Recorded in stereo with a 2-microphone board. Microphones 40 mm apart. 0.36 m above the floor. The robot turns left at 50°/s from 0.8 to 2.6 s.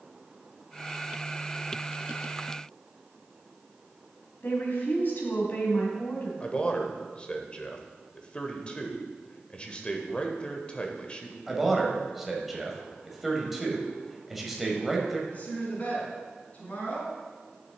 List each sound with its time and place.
4.4 s a woman speaking: 55° left (ahead or behind), 2 m
6.4 s a man speaking: 30° left (ahead or behind), 1.0 m
11.5 s a man speaking: 5° right (ahead or behind), 1.7 m
15.3 s a woman speaking: 40° left (ahead or behind), 4 m